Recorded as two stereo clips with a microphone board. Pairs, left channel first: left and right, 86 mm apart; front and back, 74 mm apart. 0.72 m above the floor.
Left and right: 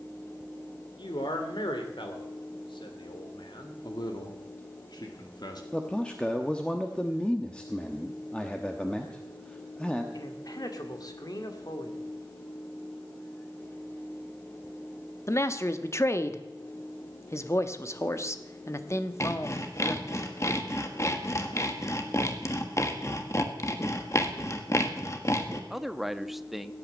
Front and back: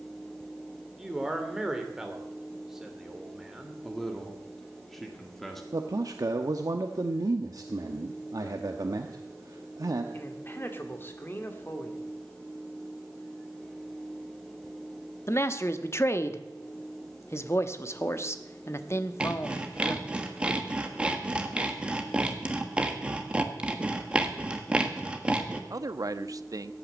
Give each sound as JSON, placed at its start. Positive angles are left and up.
{"t": 1.0, "sound": "a man speaking", "azimuth_deg": 95, "distance_m": 2.5}
{"t": 3.8, "sound": "a man speaking", "azimuth_deg": 85, "distance_m": 1.8}
{"t": 5.7, "sound": "a man speaking", "azimuth_deg": 165, "distance_m": 1.0}
{"t": 10.1, "sound": "a man speaking", "azimuth_deg": 55, "distance_m": 1.8}
{"t": 15.3, "sound": "a man speaking", "azimuth_deg": 45, "distance_m": 0.9}
{"t": 19.2, "sound": "sawing", "azimuth_deg": 115, "distance_m": 1.4}
{"t": 25.7, "sound": "a man speaking", "azimuth_deg": -175, "distance_m": 0.7}